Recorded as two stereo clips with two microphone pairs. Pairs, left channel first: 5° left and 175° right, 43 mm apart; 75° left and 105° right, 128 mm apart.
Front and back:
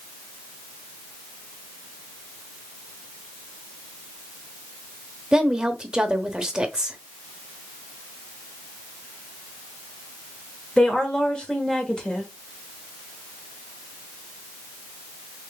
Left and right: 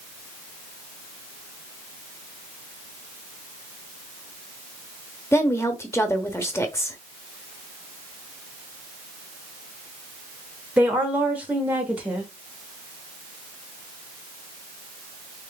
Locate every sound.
5.3 s a woman speaking: 130° left, 0.9 m
10.8 s a woman speaking: 35° right, 1.3 m